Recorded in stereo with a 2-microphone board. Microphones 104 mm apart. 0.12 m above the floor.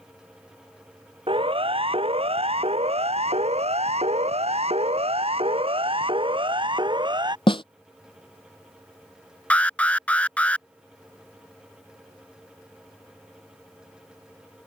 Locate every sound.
1.3 s a siren: 55° right (ahead or behind); by 7.4 s 45° right (ahead or behind)
7.5 s a snare drum: 55° left (ahead or behind)
9.5 s an alarm: 15° left (ahead or behind)